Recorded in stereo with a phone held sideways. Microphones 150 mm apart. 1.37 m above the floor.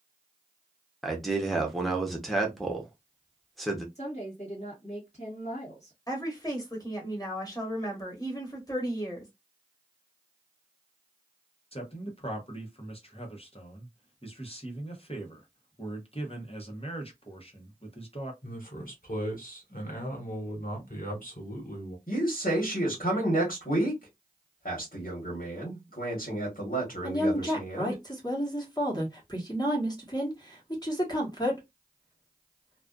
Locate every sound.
1.0 s a man speaking: centre (ahead or behind), 0.8 m
4.0 s a woman speaking: 50° left (ahead or behind), 1.3 m
6.1 s a woman speaking: 25° left (ahead or behind), 0.8 m
11.7 s a man speaking: 40° left (ahead or behind), 0.9 m
18.4 s a man speaking: 70° left (ahead or behind), 1.4 m
22.1 s a man speaking: 80° left, 1.2 m
27.0 s a woman speaking: 30° left (ahead or behind), 1.1 m